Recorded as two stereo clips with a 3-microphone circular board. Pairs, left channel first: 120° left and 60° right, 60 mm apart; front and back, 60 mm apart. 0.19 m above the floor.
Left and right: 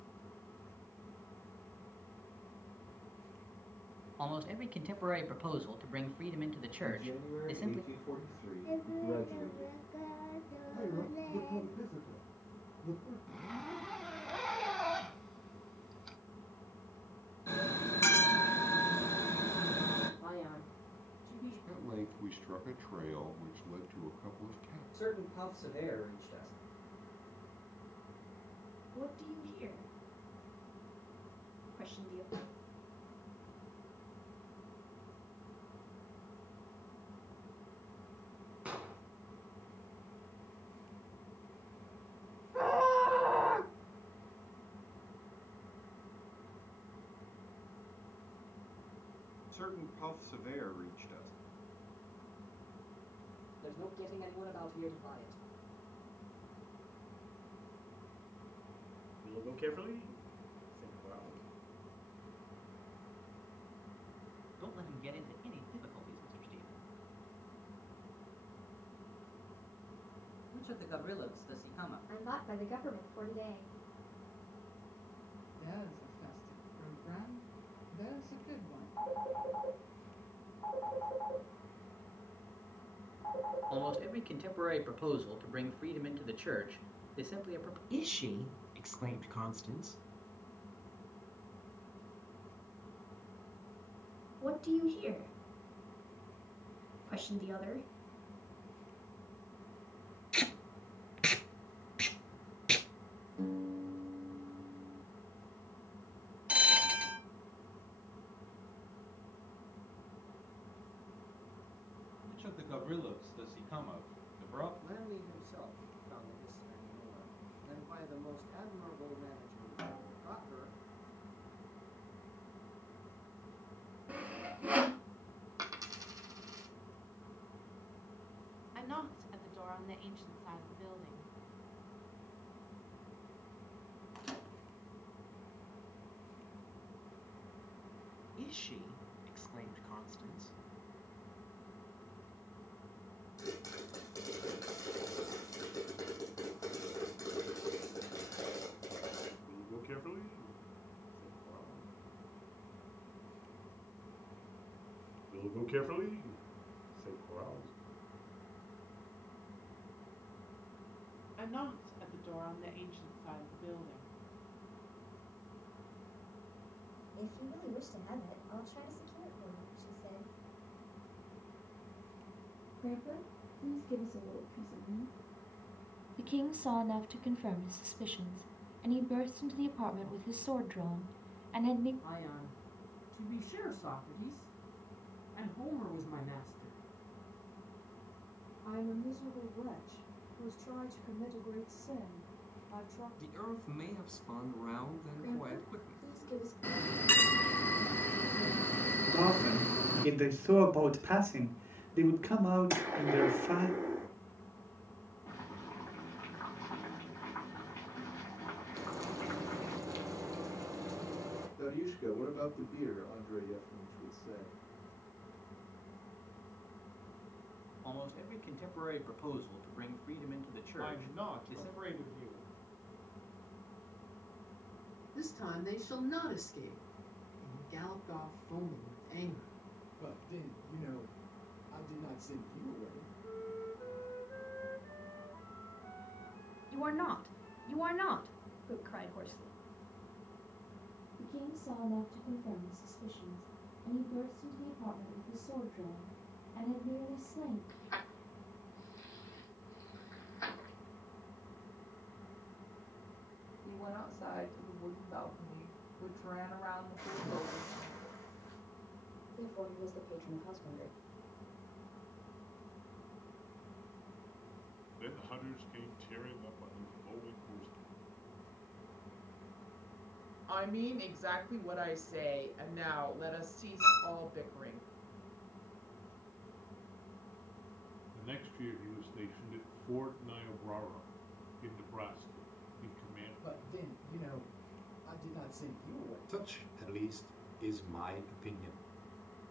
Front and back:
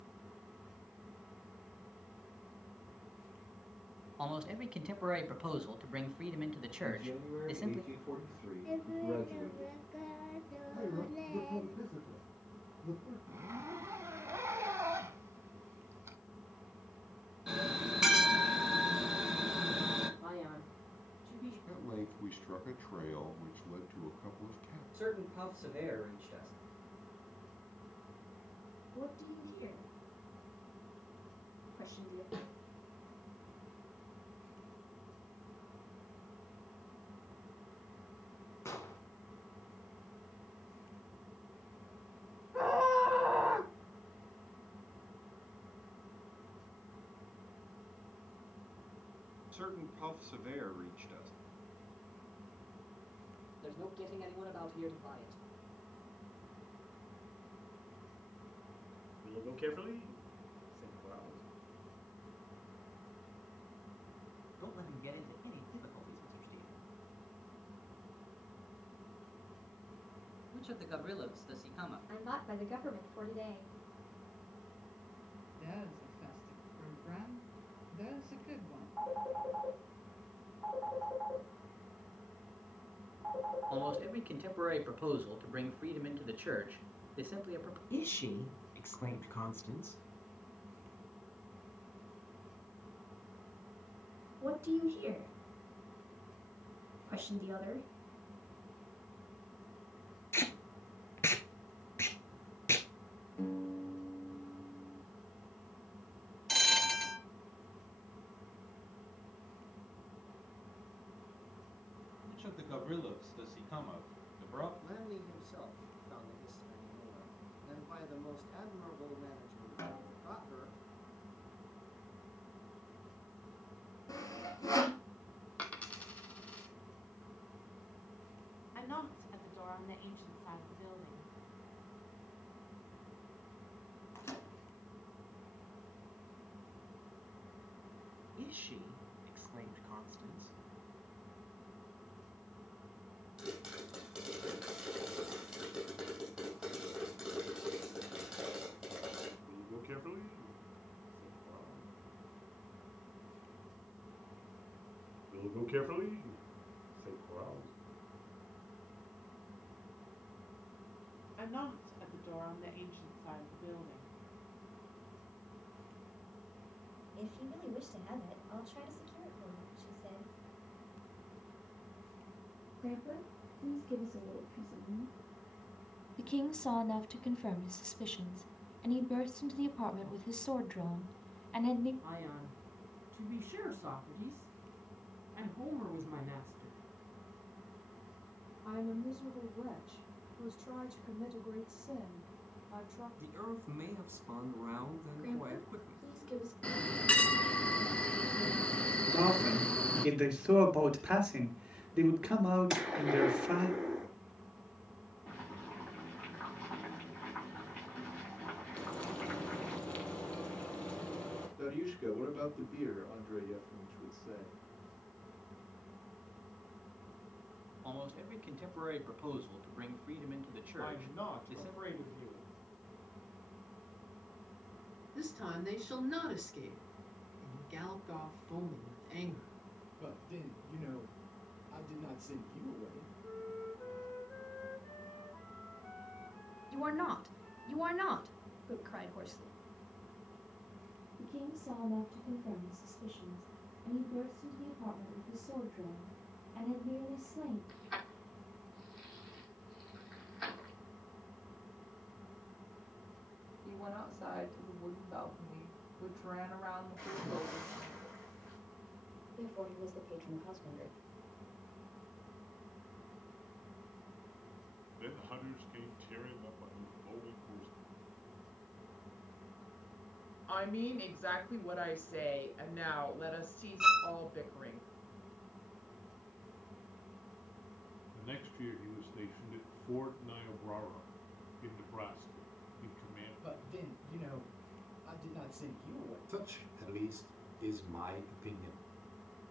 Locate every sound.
4.2 s a man speaking: 110° right, 1.3 m
6.8 s a man speaking: 85° left, 3.5 m
8.7 s singing: 85° left, 1.3 m
10.7 s a man speaking: 70° left, 3.5 m
13.3 s a zipper: 155° right, 0.7 m
17.5 s a bell: 105° left, 1.5 m
20.2 s a man speaking: 85° left, 5 m
21.7 s a man speaking: 30° right, 1.5 m
24.9 s a man speaking: 105° left, 3.5 m
28.9 s a woman speaking: 20° left, 2.5 m
32.3 s a snare drum: 90° left, 4 m
38.6 s an explosion: straight ahead, 2.5 m
42.5 s a scream: 120° right, 1.2 m
49.5 s a man speaking: 125° left, 1.4 m
53.6 s a man speaking: 85° left, 7 m
59.2 s a man speaking: 100° right, 2.0 m
64.6 s a man speaking: 5° right, 1.8 m
70.5 s a man speaking: 100° left, 1.8 m
72.1 s a woman speaking: 80° left, 6 m
75.6 s a woman speaking: 105° left, 4.5 m
79.0 s a phone ringing: 75° left, 7 m
83.7 s a man speaking: 120° right, 2.0 m
87.9 s a woman speaking: 20° left, 1.6 m
94.4 s a woman speaking: 140° right, 1.9 m
100.3 s tape being pulled: 45° left, 1.0 m
103.4 s a guitar: 55° right, 2.5 m
106.5 s a bell: 80° right, 0.7 m
112.2 s a man speaking: 65° right, 1.7 m
114.8 s a man speaking: 80° right, 2.5 m
119.8 s a snare drum: 35° left, 2 m
124.1 s sawing: 5° left, 1.6 m
125.6 s a dropped coin: 65° right, 1.2 m
128.8 s a woman speaking: 10° left, 1.6 m
134.2 s a microwave: 30° left, 2 m
138.4 s a woman speaking: 175° left, 1.1 m
143.4 s a pop: 100° left, 5 m
149.5 s a man speaking: 150° left, 1.4 m
155.3 s a man speaking: 130° right, 2 m
161.4 s a woman speaking: 55° left, 3.5 m
167.2 s a woman speaking: 100° left, 4.5 m
172.8 s a woman speaking: 80° left, 3.5 m
176.2 s a woman speaking: 50° right, 1.0 m
182.0 s a man speaking: 130° left, 2 m
188.6 s a woman speaking: 100° left, 6.5 m
193.2 s a man speaking: 170° right, 2 m
195.2 s a woman speaking: 105° left, 3 m
196.6 s a bell: 70° left, 0.6 m
199.1 s a man speaking: 105° right, 3 m
202.7 s a gunshot: 100° right, 3 m
205.3 s boiling: 75° left, 6 m
208.8 s frying: 65° right, 2.5 m
211.6 s a man speaking: 90° left, 4.5 m
217.8 s a man speaking: 130° left, 1.6 m
220.8 s a woman speaking: 5° right, 1.6 m
225.2 s a woman speaking: 95° left, 3.5 m
230.0 s a man speaking: 90° left, 6 m
233.2 s a flute: 75° left, 6 m
236.7 s a woman speaking: 100° left, 1.2 m
241.2 s a woman speaking: 90° left, 3.5 m
247.7 s keys jangling: 90° left, 5.5 m
253.6 s a woman speaking: 90° left, 7 m
257.0 s a splash: 80° left, 4 m
259.4 s a woman speaking: 95° left, 5 m
265.0 s a man speaking: 165° left, 1.5 m
270.5 s a woman speaking: 55° right, 2 m
273.8 s a violin: 105° left, 0.7 m
278.1 s a man speaking: 25° right, 1.4 m
283.4 s a man speaking: 95° left, 5.5 m
286.3 s a man speaking: 145° right, 1.7 m